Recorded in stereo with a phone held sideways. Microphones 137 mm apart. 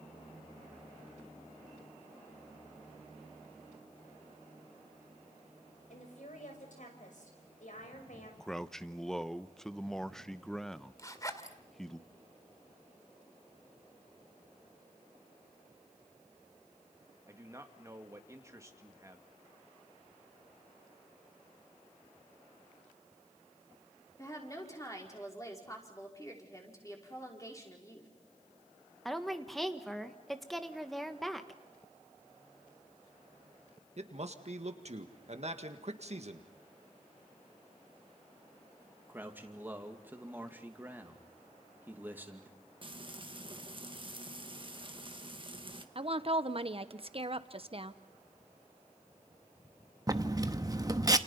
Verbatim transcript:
In the fury of the tempest, the Iron Man, crouching low to the marshy ground, he I do not know what interest you have. To have no tie until as late as possible appeared to him to be a prolongation of youth. I don't mind paying for her. It's getting her there and back. It must be looked to, and that in quick season. Crouching low to the marshy ground, he listened. I want all the money I can scare up just now.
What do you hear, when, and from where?
5.9 s a woman speaking: 65° left (ahead or behind), 6 m
8.4 s a man speaking: 5° left (ahead or behind), 0.9 m
11.0 s a zipper: 25° left (ahead or behind), 1.6 m
17.3 s a man speaking: 20° right (ahead or behind), 2 m
24.2 s a woman speaking: 25° left (ahead or behind), 5 m
29.1 s a woman speaking: centre (ahead or behind), 1.6 m
34.0 s a man speaking: 50° right (ahead or behind), 1.8 m
39.1 s a man speaking: 15° right (ahead or behind), 2.5 m
42.8 s frying: 35° right (ahead or behind), 1.4 m
46.0 s a woman speaking: 45° right (ahead or behind), 1.2 m
50.1 s a zipper: 25° right (ahead or behind), 0.9 m